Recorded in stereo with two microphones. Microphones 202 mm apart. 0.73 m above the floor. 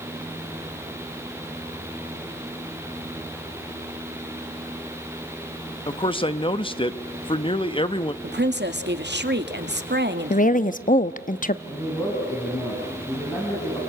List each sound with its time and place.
5.9 s a man speaking: 25° left (ahead or behind), 0.7 m
8.2 s a woman speaking: 55° right (ahead or behind), 1.3 m
10.3 s a woman speaking: 40° left (ahead or behind), 0.8 m
11.7 s a man speaking: 20° left (ahead or behind), 6.5 m